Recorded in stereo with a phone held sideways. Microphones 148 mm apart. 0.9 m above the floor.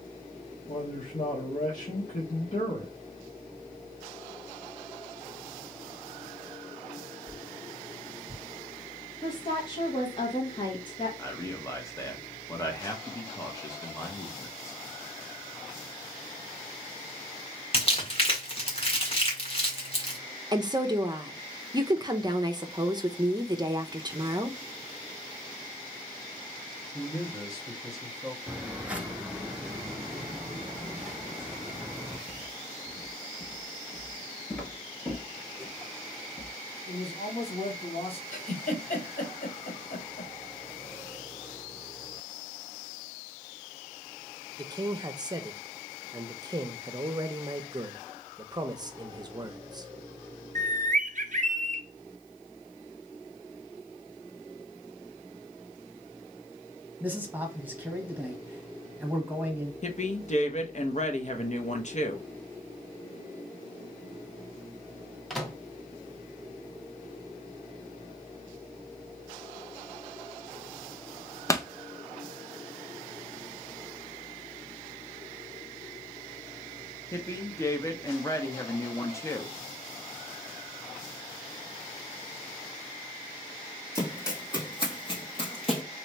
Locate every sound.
0.7 s a man speaking: 55° left (ahead or behind), 1.2 m
7.3 s a whoosh: 55° left (ahead or behind), 2 m
9.2 s a woman speaking: 35° left (ahead or behind), 1.1 m
11.2 s a man speaking: 20° left (ahead or behind), 1.0 m
17.7 s crumpling: 40° left (ahead or behind), 1.5 m
20.5 s a woman speaking: 30° right (ahead or behind), 0.6 m
26.9 s a man speaking: 25° left (ahead or behind), 1.5 m
28.5 s footsteps: 10° right (ahead or behind), 0.9 m; by 32.2 s centre (ahead or behind), 2 m
32.3 s footsteps: 20° left (ahead or behind), 1.1 m; by 36.5 s centre (ahead or behind), 1.8 m
36.9 s a man speaking: 45° left (ahead or behind), 1.3 m
38.3 s a giggle: 90° left, 2.0 m
44.6 s a man speaking: 25° right (ahead or behind), 0.6 m
50.5 s a bird: 60° right (ahead or behind), 0.6 m
57.0 s a man speaking: 10° right (ahead or behind), 1.1 m
59.8 s a woman speaking: 50° left (ahead or behind), 0.8 m
65.3 s a microwave: centre (ahead or behind), 1.0 m
71.5 s a pop: 20° left (ahead or behind), 0.7 m
77.1 s a woman speaking: 20° left (ahead or behind), 0.7 m
84.0 s running footsteps: 20° left (ahead or behind), 2.5 m; by 85.8 s 45° left (ahead or behind), 1.8 m